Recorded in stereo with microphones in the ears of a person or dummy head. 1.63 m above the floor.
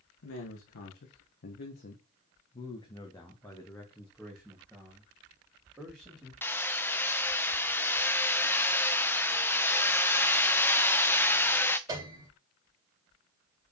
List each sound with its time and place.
0.2 s a man speaking: 75° left (ahead or behind), 1.7 m; by 6.3 s 15° right (ahead or behind), 3.5 m
6.4 s hammering: 10° left (ahead or behind), 0.6 m
11.9 s a piano: 25° right (ahead or behind), 3 m